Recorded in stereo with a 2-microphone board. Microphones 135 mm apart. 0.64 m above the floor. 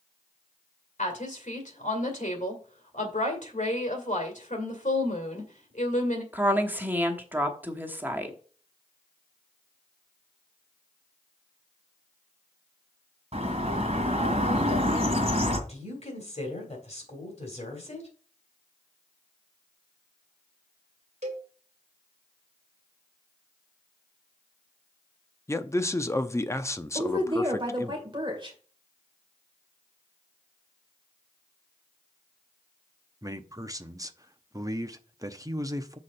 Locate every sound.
1.0 s a woman speaking: 60° left (ahead or behind), 2 m
6.3 s a woman speaking: 15° right (ahead or behind), 1.1 m
13.3 s a bird: 50° right (ahead or behind), 1.9 m
15.7 s a woman speaking: 50° left (ahead or behind), 3 m
21.2 s a cowbell: 60° right (ahead or behind), 2.5 m
25.5 s a man speaking: 20° left (ahead or behind), 0.6 m
26.9 s a woman speaking: 35° right (ahead or behind), 1.9 m
33.2 s a man speaking: 25° right (ahead or behind), 0.6 m